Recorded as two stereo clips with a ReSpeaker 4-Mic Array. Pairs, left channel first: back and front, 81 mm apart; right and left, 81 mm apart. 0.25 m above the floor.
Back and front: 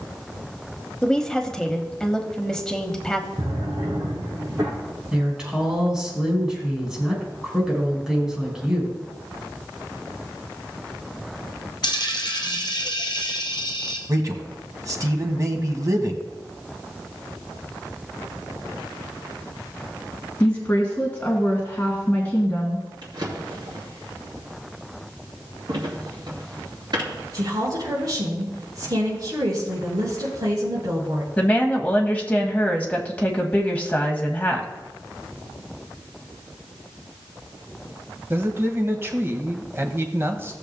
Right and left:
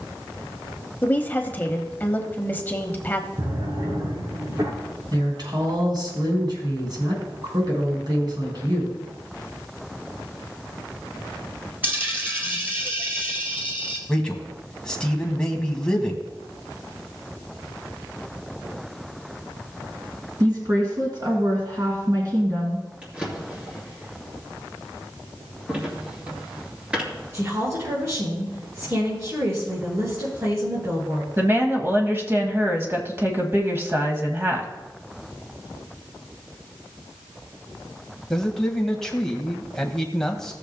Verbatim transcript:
Louise hesitated and looked from Miss Jane to Pat. They're tall, slim trees, not crooked old things like you. Rachel, Stephen may be living. These bracelets are worth half my kingdom. She halted her machine, scanning curiously the list of plays on the billboard. The man that will understand her has got to take a bigger size and hat. Does it live in a tree and eat nuts?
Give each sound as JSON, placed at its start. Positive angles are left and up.
{"t": 1.0, "sound": "a woman speaking", "azimuth_deg": -110, "distance_m": 1.1}
{"t": 3.4, "sound": "a drawer", "azimuth_deg": 50, "distance_m": 4.0}
{"t": 5.1, "sound": "a woman speaking", "azimuth_deg": 80, "distance_m": 3.5}
{"t": 11.8, "sound": "a dropped coin", "azimuth_deg": 155, "distance_m": 1.8}
{"t": 14.1, "sound": "a man speaking", "azimuth_deg": -15, "distance_m": 1.7}
{"t": 20.4, "sound": "a woman speaking", "azimuth_deg": 115, "distance_m": 2.0}
{"t": 23.0, "sound": "a drawer", "azimuth_deg": 15, "distance_m": 3.0}
{"t": 27.3, "sound": "a woman speaking", "azimuth_deg": 35, "distance_m": 4.0}
{"t": 31.4, "sound": "a woman speaking", "azimuth_deg": 125, "distance_m": 1.4}
{"t": 38.3, "sound": "a man speaking", "azimuth_deg": -15, "distance_m": 1.3}